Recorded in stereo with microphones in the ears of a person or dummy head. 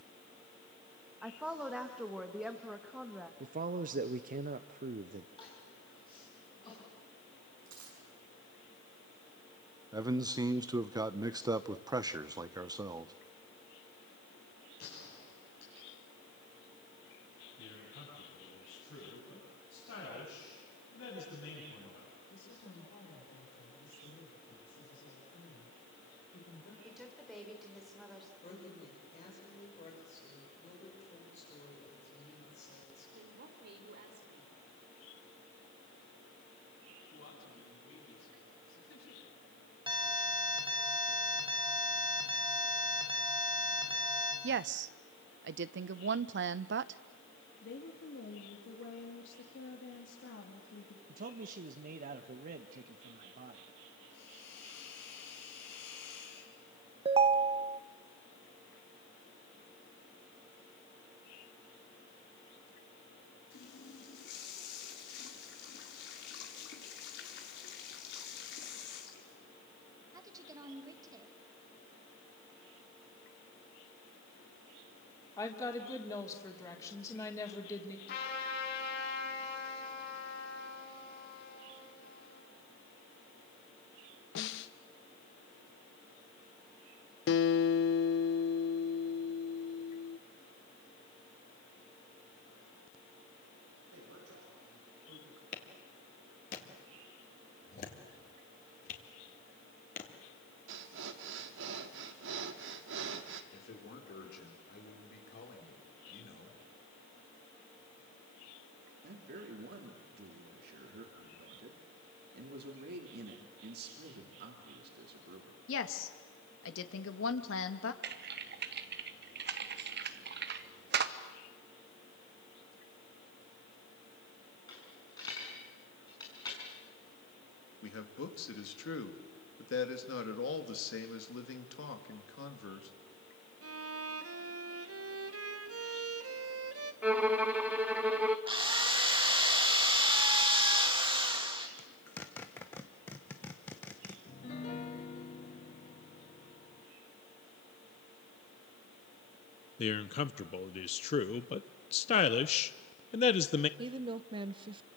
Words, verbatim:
I followed afterward the Emperor Conrad. It follows that we cannot prove that... Evans seems to have got mixed up with pressures like ourselves. Yes, I did think of one plan, but... They were familiar with the way in which the caravans traveled. He told me she was made out of a rib taken from my body. How did you get on great today? I've got a good nose for directions, and I never did need... Yes, I did think of one plan, but... We have books, it is true, but that is not at all the same as living talk and converse. They are uncomfortable, it is true, but stylish, and that is the main... May the milkman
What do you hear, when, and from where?
1.2 s a woman speaking: 5° right (ahead or behind), 1.4 m
3.4 s a man speaking: 45° right (ahead or behind), 0.7 m
5.4 s crying: 25° left (ahead or behind), 6 m
7.7 s a dropped coin: 70° right (ahead or behind), 6.5 m
9.9 s a man speaking: 25° right (ahead or behind), 0.8 m
14.8 s a gunshot: 55° left (ahead or behind), 9.5 m
17.6 s a man speaking: 65° left (ahead or behind), 9 m
22.3 s a woman speaking: 65° left (ahead or behind), 5 m
26.8 s a woman speaking: centre (ahead or behind), 4 m
28.4 s a woman speaking: 30° left (ahead or behind), 6.5 m
33.1 s a woman speaking: 60° right (ahead or behind), 3.5 m
37.1 s a man speaking: 75° left (ahead or behind), 9 m
39.9 s an alarm: 25° right (ahead or behind), 3 m
44.4 s a woman speaking: 65° right (ahead or behind), 0.7 m
47.6 s a woman speaking: 80° left, 2.5 m
51.1 s a man speaking: 45° right (ahead or behind), 1.1 m
54.1 s a hiss: 75° left (ahead or behind), 5 m
57.0 s a ringtone: 30° right (ahead or behind), 0.6 m
63.5 s a running tap: 60° left (ahead or behind), 2.5 m
70.1 s a woman speaking: 15° right (ahead or behind), 3 m
75.4 s a woman speaking: 25° left (ahead or behind), 3 m
78.1 s a trumpet: 70° left (ahead or behind), 7 m
84.3 s a snare drum: 65° left (ahead or behind), 0.8 m
87.3 s a guitar: 70° left (ahead or behind), 0.6 m
93.9 s a man speaking: 85° right, 8 m
95.5 s a clap: 55° left (ahead or behind), 3 m
100.7 s breathing: 70° right (ahead or behind), 1.8 m
103.5 s a man speaking: 50° left (ahead or behind), 4 m
109.0 s a man speaking: 55° right (ahead or behind), 3 m
115.7 s a woman speaking: 80° left, 1.9 m
118.0 s typing on a keyboard: 55° right (ahead or behind), 1.0 m
124.7 s a dropped coin: 20° left (ahead or behind), 5 m
127.8 s a man speaking: 70° left (ahead or behind), 2 m
133.6 s a violin: 80° right, 1.1 m
137.0 s a violin: 10° right (ahead or behind), 1.1 m
138.5 s a drill: 30° right (ahead or behind), 1.6 m
141.8 s a zipper: 5° left (ahead or behind), 1.1 m
144.2 s a piano: 45° left (ahead or behind), 0.9 m
149.8 s a man speaking: 40° left (ahead or behind), 0.6 m
153.8 s a woman speaking: 25° right (ahead or behind), 1.0 m